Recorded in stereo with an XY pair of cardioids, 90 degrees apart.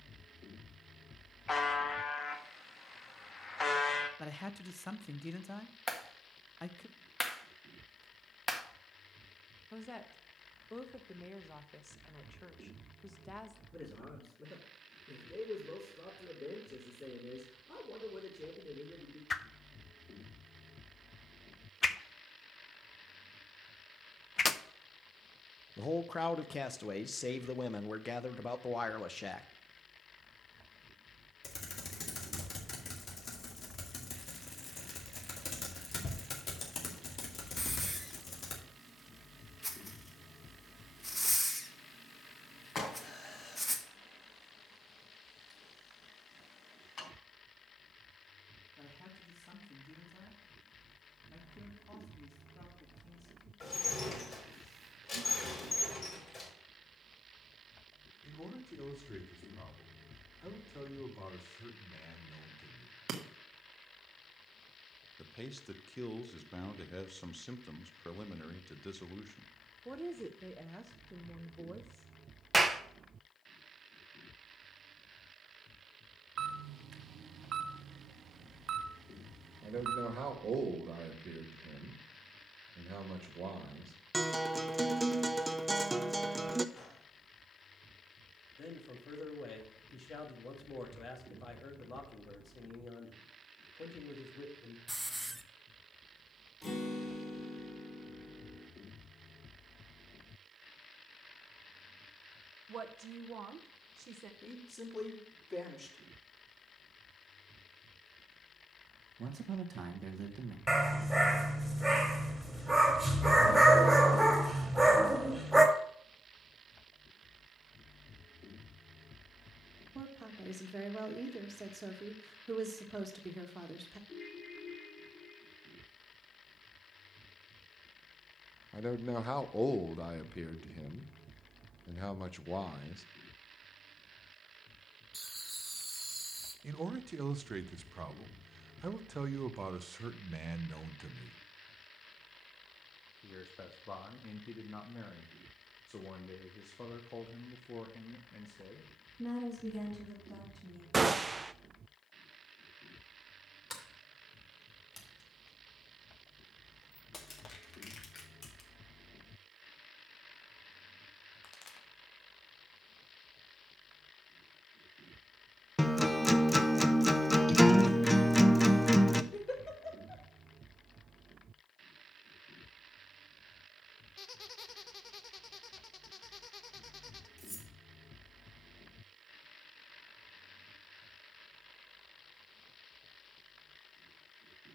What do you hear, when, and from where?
1.5 s a buzzer: 35° left, 1.5 m
4.2 s a man speaking: 15° left, 0.7 m
5.9 s a clap: 15° left, 1.6 m
9.7 s a woman speaking: 15° left, 1.0 m
13.7 s a man speaking: 20° left, 3.5 m
19.3 s a whoosh: 35° left, 0.7 m
25.8 s a man speaking: 35° left, 0.7 m
31.4 s typing on a keyboard: 55° left, 2 m
37.6 s a hiss: 10° left, 1.7 m
42.8 s a crack: 55° left, 3.5 m
48.8 s a man speaking: 40° left, 3.5 m
53.6 s dishes clattering: 45° left, 4 m
58.2 s a man speaking: 25° left, 3 m
63.1 s breaking glass: 65° right, 1.3 m
65.2 s a man speaking: 5° left, 0.9 m
69.8 s a woman speaking: 10° right, 0.7 m
72.5 s a clap: 15° right, 1.1 m
76.4 s a camera shutter: 70° right, 0.9 m
79.6 s a man speaking: 60° right, 1.9 m
84.1 s a guitar: 15° right, 0.6 m
86.8 s a gunshot: 45° left, 2 m
88.6 s a man speaking: 55° left, 2.0 m
94.9 s a hiss: 5° right, 0.7 m
96.6 s a guitar: 30° left, 3.5 m
102.7 s a woman speaking: 65° right, 1.1 m
104.4 s a woman speaking: 30° left, 3.5 m
109.2 s a man speaking: 60° right, 1.3 m
110.7 s a dog barking: 10° right, 2 m
120.0 s a woman speaking: 30° right, 1.6 m
124.1 s a ringtone: 40° left, 2 m
128.7 s a man speaking: 10° left, 0.7 m
135.1 s laughter: 10° right, 0.6 m
136.6 s a man speaking: 35° right, 0.7 m
143.2 s a man speaking: 40° left, 1.2 m
149.2 s a woman speaking: straight ahead, 2.5 m
150.9 s a gunshot: 30° right, 0.5 m
153.7 s a sliding door: 30° left, 2.5 m
157.1 s crushing: 45° left, 2 m
161.4 s a pop: 65° left, 1.3 m
165.8 s a guitar: 5° left, 0.6 m
169.3 s a giggle: 40° left, 4 m
174.2 s a squeak: 45° left, 0.7 m
177.4 s cutlery clinking: 5° right, 2.0 m